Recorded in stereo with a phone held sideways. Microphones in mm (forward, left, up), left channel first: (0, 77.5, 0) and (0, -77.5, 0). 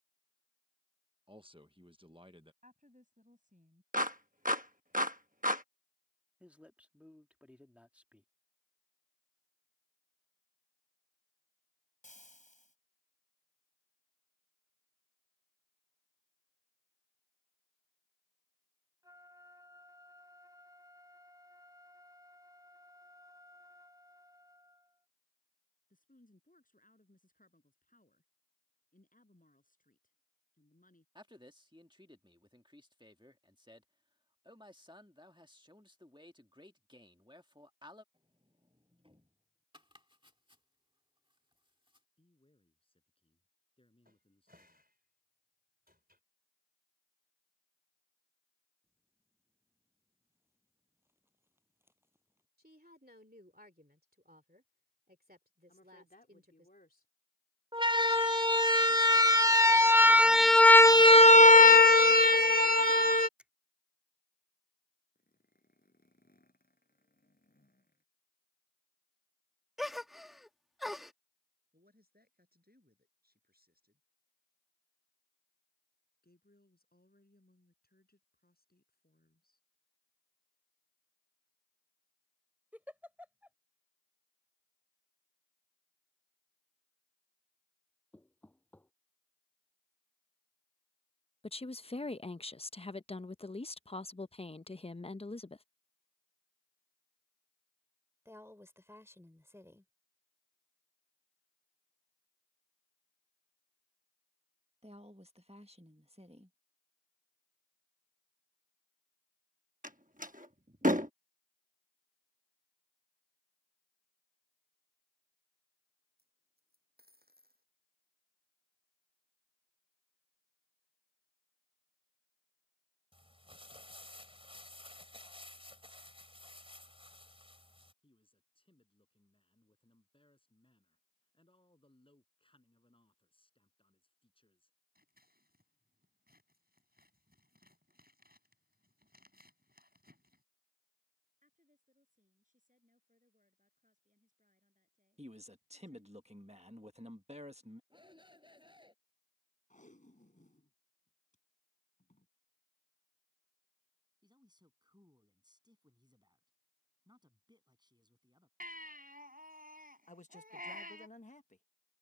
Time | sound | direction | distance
1.3 | a man speaking | 35° right (ahead or behind) | ?
2.6 | a woman speaking | 55° right (ahead or behind) | ?
3.9 | a clap | 60° right (ahead or behind) | ?
6.4 | a man speaking | 10° right (ahead or behind) | ?
12.0 | frying | 55° left (ahead or behind) | ?
19.0 | a flute | 25° right (ahead or behind) | ?
25.9 | a woman speaking | 60° left (ahead or behind) | ?
31.1 | a man speaking | 30° right (ahead or behind) | ?
38.1 | a sliding door | 35° right (ahead or behind) | ?
39.7 | chopping | 30° right (ahead or behind) | ?
42.2 | a man speaking | 35° left (ahead or behind) | ?
44.0 | a cupboard door | 80° right | ?
48.8 | crumpling | 15° right (ahead or behind) | ?
52.6 | a woman speaking | 75° right (ahead or behind) | ?
55.7 | a woman speaking | 70° left (ahead or behind) | ?
57.7 | a siren | 35° right (ahead or behind) | ?
63.4 | a finger snap | 5° right (ahead or behind) | ?
65.2 | a zipper | 75° left (ahead or behind) | ?
69.8 | a gasp | centre (ahead or behind) | ?
71.7 | a man speaking | 85° right | ?
76.2 | a woman speaking | 85° left | ?
82.7 | a giggle | 10° right (ahead or behind) | ?
88.1 | knocking | 10° left (ahead or behind) | ?
91.4 | a woman speaking | 40° left (ahead or behind) | ?
98.2 | a woman speaking | 15° right (ahead or behind) | ?
104.8 | a woman speaking | 40° right (ahead or behind) | ?
109.8 | a door slam | 60° right (ahead or behind) | ?
116.2 | a dropped coin | 85° right | ?
123.1 | crumpling | 35° right (ahead or behind) | ?
128.0 | a man speaking | 35° left (ahead or behind) | ?
134.9 | scissors | 80° right | ?
141.4 | a woman speaking | 55° right (ahead or behind) | ?
145.2 | a man speaking | 45° right (ahead or behind) | ?
147.9 | a shout | 30° right (ahead or behind) | ?
149.7 | tape being pulled | 55° left (ahead or behind) | ?
154.2 | a man speaking | 30° right (ahead or behind) | ?
158.6 | a baby crying | 65° right (ahead or behind) | ?
160.1 | a man speaking | 55° left (ahead or behind) | ?